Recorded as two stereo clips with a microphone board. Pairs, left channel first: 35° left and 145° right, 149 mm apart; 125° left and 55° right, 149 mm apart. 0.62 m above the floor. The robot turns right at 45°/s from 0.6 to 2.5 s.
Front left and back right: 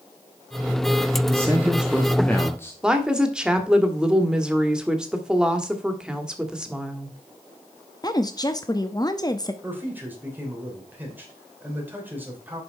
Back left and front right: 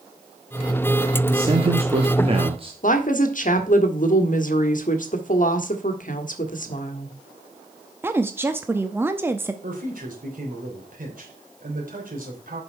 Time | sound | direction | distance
1.3 | a man speaking | 90° right | 1.1 m
2.8 | a woman speaking | 130° left | 1.4 m
8.0 | a woman speaking | straight ahead | 0.8 m
9.6 | a man speaking | 70° right | 3.5 m